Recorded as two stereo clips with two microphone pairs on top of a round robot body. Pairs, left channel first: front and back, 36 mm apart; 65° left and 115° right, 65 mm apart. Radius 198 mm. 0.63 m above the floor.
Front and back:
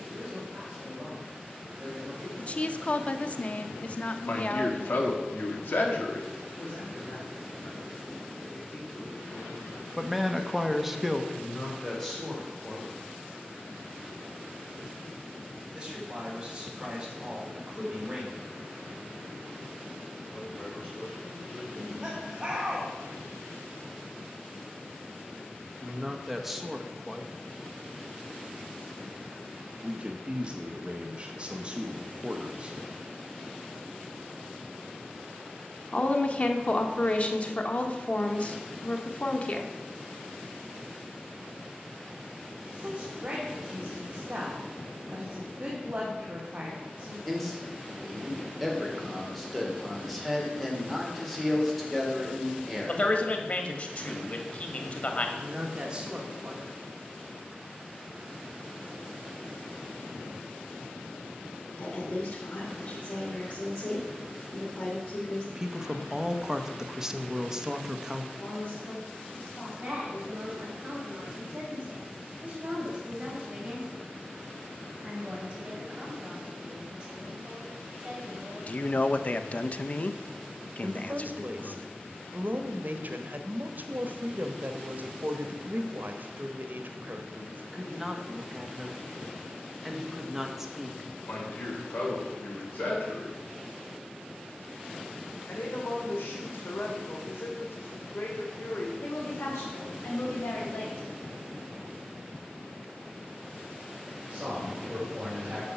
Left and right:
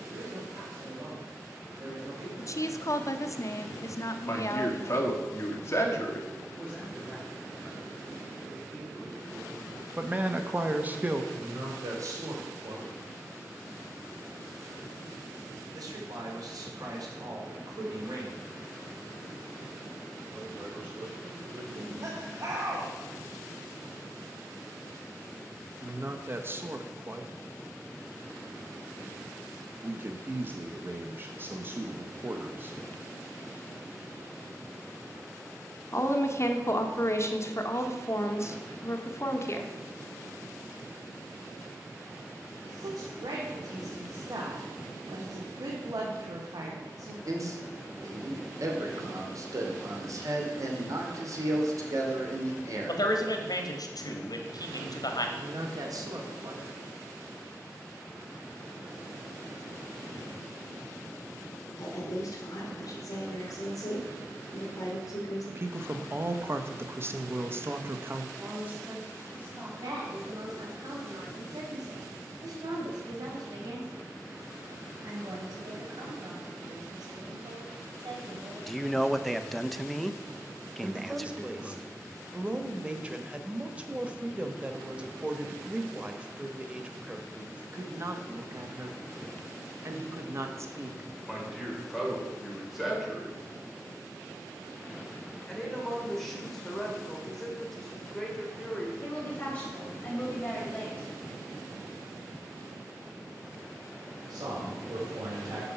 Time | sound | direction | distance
0.1 | a man speaking | 120° right | 3.5 m
2.4 | a woman speaking | 50° left | 0.9 m
4.2 | a man speaking | 20° left | 2 m
6.5 | a man speaking | 45° right | 2.5 m
10.0 | a man speaking | 110° right | 1.3 m
11.3 | a man speaking | 80° right | 3.5 m
15.7 | a man speaking | 115° right | 3.5 m
20.3 | a man speaking | 50° right | 3.5 m
21.7 | laughter | 115° right | 2.0 m
25.8 | a man speaking | 105° right | 1.4 m
29.8 | a man speaking | 140° right | 1.0 m
35.9 | a woman speaking | 40° left | 1.4 m
42.6 | a woman speaking | 120° right | 1.9 m
47.2 | a man speaking | 85° right | 2.5 m
52.9 | a man speaking | 50° left | 1.5 m
55.4 | a man speaking | 115° right | 2.5 m
61.8 | a woman speaking | 30° left | 2 m
65.5 | a woman speaking | 120° right | 1.1 m
68.4 | a woman speaking | 55° right | 2 m
69.8 | a woman speaking | 120° right | 4 m
75.0 | a woman speaking | 115° right | 5.5 m
78.7 | a man speaking | 30° right | 0.8 m
80.8 | a woman speaking | straight behind | 1.2 m
87.7 | a woman speaking | 105° right | 1.6 m
91.2 | a man speaking | 30° right | 3.5 m
95.5 | a woman speaking | 20° right | 2.5 m
99.0 | a woman speaking | 5° right | 3.5 m
104.3 | a man speaking | 115° right | 3.5 m